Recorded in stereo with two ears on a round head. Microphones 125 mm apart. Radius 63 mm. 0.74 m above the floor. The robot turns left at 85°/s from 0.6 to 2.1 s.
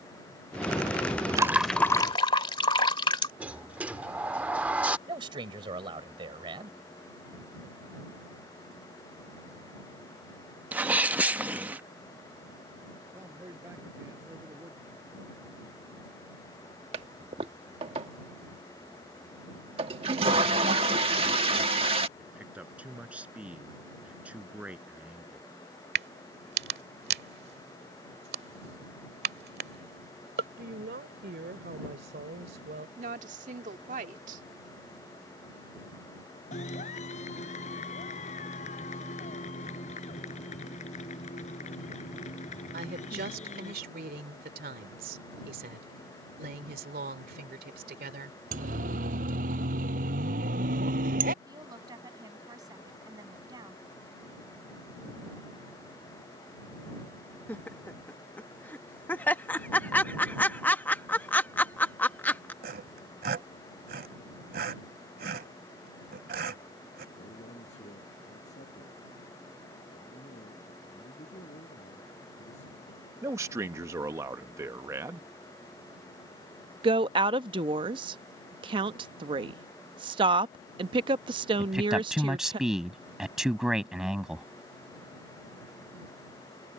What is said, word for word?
No strangers are allowed in there, Rad. Picked up too much speed and too great an angle. Do you not hear how my songs swell? Not a single white. I have just finished reading The Times, he said, laying his long fingertips together. Theo looked up at him for a second and then looked down. No strangers are allowed in there, Rad. Go out of doors, count three, stop, and pick up the stone nearest to you. Picked up too much speed at too great an angle.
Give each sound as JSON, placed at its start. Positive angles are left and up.
{"t": 1.4, "sound": "dripping", "azimuth_deg": -150}
{"t": 3.4, "sound": "a sliding door", "side_deg": -10}
{"t": 5.1, "sound": "a man speaking", "side_deg": -40}
{"t": 10.7, "sound": "a sneeze", "side_deg": -10}
{"t": 13.1, "sound": "a man speaking", "side_deg": -20}
{"t": 16.9, "sound": "a toilet flushing", "side_deg": -40}
{"t": 22.2, "sound": "a man speaking", "side_deg": -10}
{"t": 25.9, "sound": "a crack", "side_deg": -75}
{"t": 30.6, "sound": "a woman speaking", "side_deg": -80}
{"t": 33.0, "sound": "a woman speaking", "side_deg": -55}
{"t": 36.5, "sound": "a clap", "side_deg": 55}
{"t": 42.7, "sound": "a woman speaking", "side_deg": -70}
{"t": 48.5, "sound": "a siren", "side_deg": -65}
{"t": 51.5, "sound": "a woman speaking", "side_deg": -30}
{"t": 57.5, "sound": "laughter", "side_deg": 10}
{"t": 62.6, "sound": "sawing", "side_deg": -75}
{"t": 67.2, "sound": "a man speaking", "side_deg": 55}
{"t": 73.2, "sound": "a man speaking", "side_deg": -20}
{"t": 76.8, "sound": "a woman speaking", "side_deg": -35}
{"t": 81.6, "sound": "a man speaking", "side_deg": -5}